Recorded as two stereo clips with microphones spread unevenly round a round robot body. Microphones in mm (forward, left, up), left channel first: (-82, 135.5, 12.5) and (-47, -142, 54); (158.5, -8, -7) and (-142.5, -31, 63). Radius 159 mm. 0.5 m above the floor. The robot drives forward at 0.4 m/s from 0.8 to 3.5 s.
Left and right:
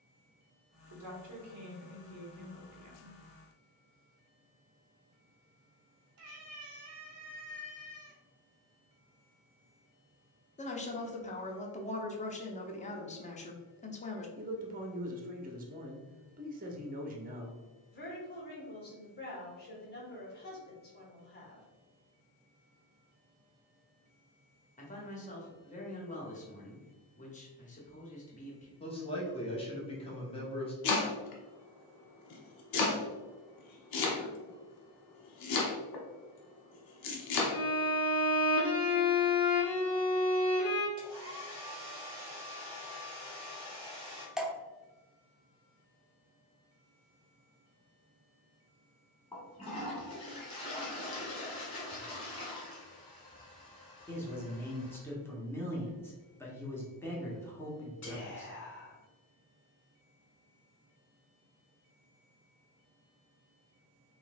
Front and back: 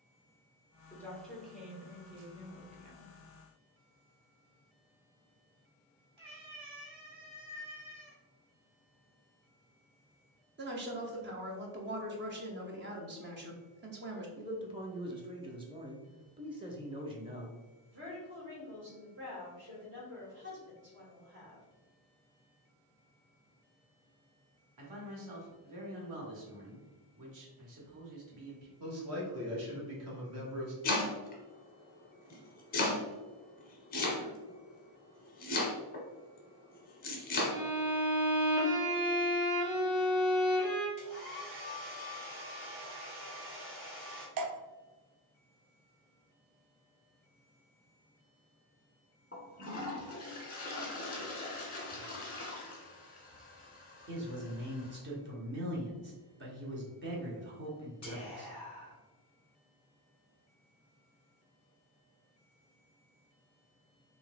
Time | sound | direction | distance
0.9 | a woman speaking | 70° right | 1.6 m
6.2 | a cat meowing | 120° right | 1.6 m
10.6 | a woman speaking | 130° left | 0.9 m
14.4 | a man speaking | 95° right | 0.7 m
17.9 | a woman speaking | 130° left | 2.0 m
24.8 | a man speaking | 155° left | 1.5 m
28.8 | a man speaking | 150° left | 1.5 m
30.8 | chopping | 70° left | 0.9 m
37.5 | a violin | 155° right | 1.9 m
41.0 | a hair dryer | 160° right | 2.0 m
44.4 | dripping | 175° right | 0.7 m
49.3 | a toilet flushing | 40° left | 1.3 m
54.1 | a man speaking | 150° left | 1.2 m
58.0 | whispering | 65° left | 1.7 m